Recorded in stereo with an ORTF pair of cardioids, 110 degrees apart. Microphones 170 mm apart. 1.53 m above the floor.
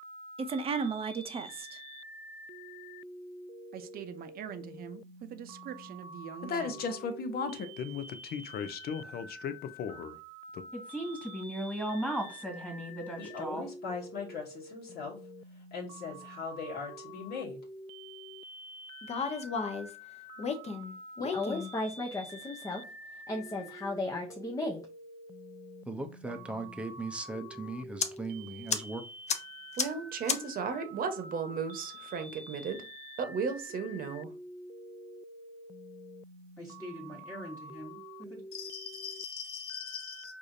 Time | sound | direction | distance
0.4 | a woman speaking | 35° right | 0.7 m
3.7 | a woman speaking | 60° right | 0.6 m
6.4 | a woman speaking | 60° left | 0.8 m
7.8 | a man speaking | 60° left | 0.6 m
10.7 | a woman speaking | 5° left | 1.8 m
13.2 | a woman speaking | 70° left | 1.5 m
19.0 | a woman speaking | 35° left | 0.9 m
21.2 | a woman speaking | 20° left | 0.6 m
25.9 | a man speaking | 5° right | 0.6 m
28.0 | ticking | 40° left | 0.6 m
29.8 | a woman speaking | 55° right | 0.9 m
36.6 | a woman speaking | 10° left | 1.3 m
38.5 | a bell | 60° left | 0.6 m